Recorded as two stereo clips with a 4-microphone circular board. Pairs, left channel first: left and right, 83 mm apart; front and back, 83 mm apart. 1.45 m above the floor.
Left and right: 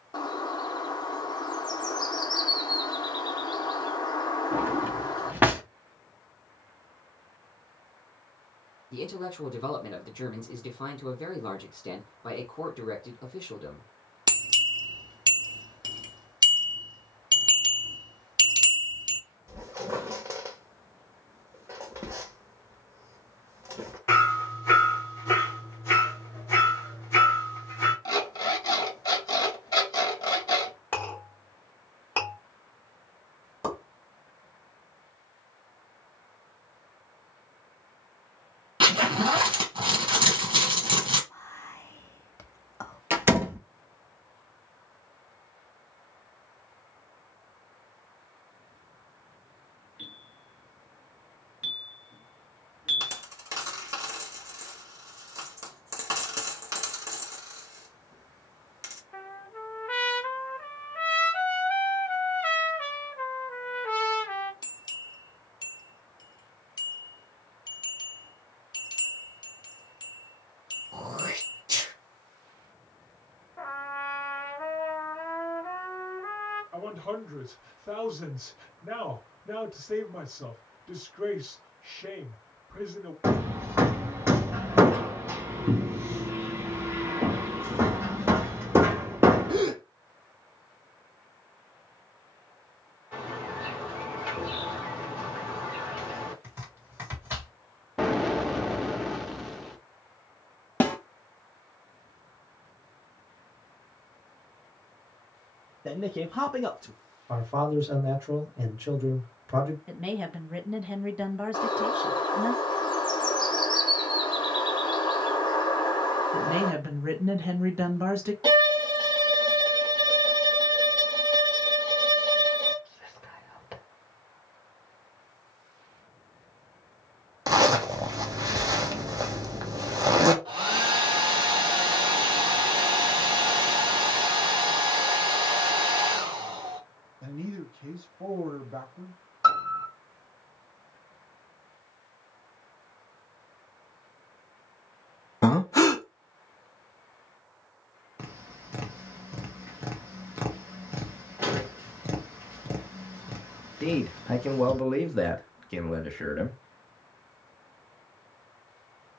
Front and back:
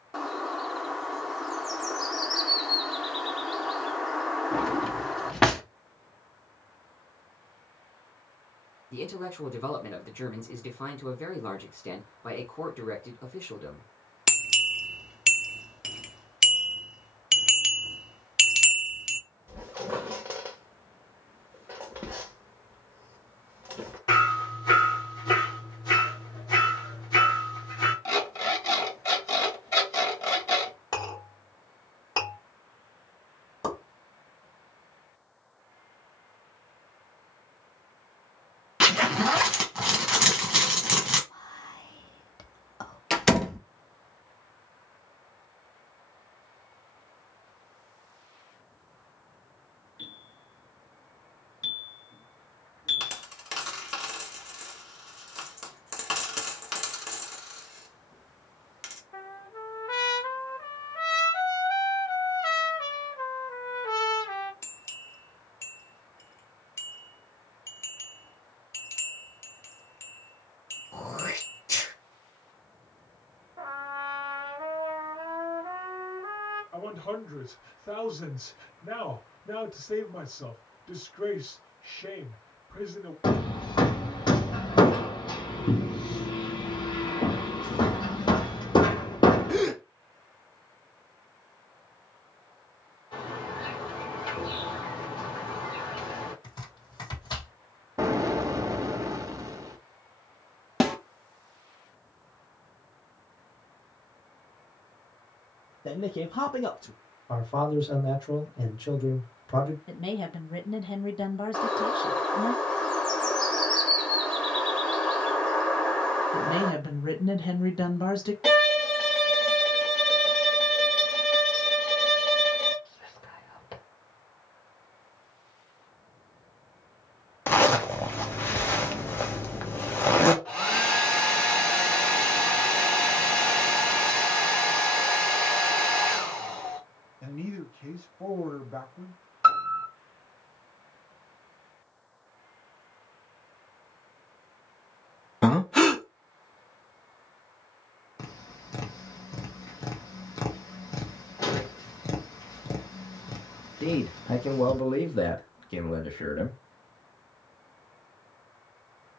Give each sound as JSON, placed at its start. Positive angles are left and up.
{"t": 0.1, "sound": "a bird", "azimuth_deg": 90, "distance_m": 0.5}
{"t": 4.5, "sound": "a drawer", "azimuth_deg": -75, "distance_m": 0.5}
{"t": 8.9, "sound": "a man speaking", "azimuth_deg": 60, "distance_m": 1.3}
{"t": 14.3, "sound": "a bell", "azimuth_deg": -95, "distance_m": 0.5}
{"t": 19.5, "sound": "a squeak", "azimuth_deg": -125, "distance_m": 0.7}
{"t": 24.1, "sound": "hammering", "azimuth_deg": 35, "distance_m": 1.1}
{"t": 28.1, "sound": "an alarm clock", "azimuth_deg": 55, "distance_m": 1.2}
{"t": 30.9, "sound": "a clink", "azimuth_deg": 30, "distance_m": 1.2}
{"t": 33.6, "sound": "a pop", "azimuth_deg": -30, "distance_m": 2.0}
{"t": 38.8, "sound": "a zipper", "azimuth_deg": -100, "distance_m": 1.0}
{"t": 41.3, "sound": "whispering", "azimuth_deg": 35, "distance_m": 0.6}
{"t": 43.1, "sound": "a door slam", "azimuth_deg": -80, "distance_m": 0.6}
{"t": 50.0, "sound": "a bell", "azimuth_deg": -15, "distance_m": 2.0}
{"t": 53.0, "sound": "a dropped coin", "azimuth_deg": -95, "distance_m": 1.0}
{"t": 59.1, "sound": "a trumpet", "azimuth_deg": 25, "distance_m": 0.6}
{"t": 64.6, "sound": "a bell", "azimuth_deg": 60, "distance_m": 0.6}
{"t": 70.9, "sound": "throat clearing", "azimuth_deg": -50, "distance_m": 1.2}
{"t": 73.6, "sound": "a trumpet", "azimuth_deg": 155, "distance_m": 0.7}
{"t": 76.7, "sound": "a man speaking", "azimuth_deg": -35, "distance_m": 1.7}
{"t": 83.2, "sound": "hammering", "azimuth_deg": -30, "distance_m": 0.7}
{"t": 89.5, "sound": "a gasp", "azimuth_deg": -90, "distance_m": 0.7}
{"t": 93.1, "sound": "a bird", "azimuth_deg": -20, "distance_m": 1.5}
{"t": 96.4, "sound": "chopping", "azimuth_deg": -25, "distance_m": 1.8}
{"t": 98.0, "sound": "an explosion", "azimuth_deg": 180, "distance_m": 0.6}
{"t": 100.8, "sound": "a snare drum", "azimuth_deg": 95, "distance_m": 0.6}
{"t": 105.8, "sound": "a man speaking", "azimuth_deg": -10, "distance_m": 0.7}
{"t": 107.3, "sound": "a man speaking", "azimuth_deg": -35, "distance_m": 1.7}
{"t": 109.9, "sound": "a woman speaking", "azimuth_deg": -15, "distance_m": 0.8}
{"t": 111.5, "sound": "a bird", "azimuth_deg": 80, "distance_m": 0.8}
{"t": 116.3, "sound": "a woman speaking", "azimuth_deg": -30, "distance_m": 1.0}
{"t": 118.4, "sound": "a violin", "azimuth_deg": -95, "distance_m": 1.0}
{"t": 122.8, "sound": "whispering", "azimuth_deg": -15, "distance_m": 1.3}
{"t": 127.5, "sound": "a zipper", "azimuth_deg": -60, "distance_m": 0.6}
{"t": 130.4, "sound": "a hair dryer", "azimuth_deg": -75, "distance_m": 0.9}
{"t": 137.2, "sound": "a man speaking", "azimuth_deg": -70, "distance_m": 1.5}
{"t": 139.4, "sound": "a piano", "azimuth_deg": -70, "distance_m": 1.8}
{"t": 145.4, "sound": "breathing", "azimuth_deg": 80, "distance_m": 0.5}
{"t": 148.2, "sound": "tapping", "azimuth_deg": -30, "distance_m": 0.7}
{"t": 153.8, "sound": "a man speaking", "azimuth_deg": 5, "distance_m": 0.9}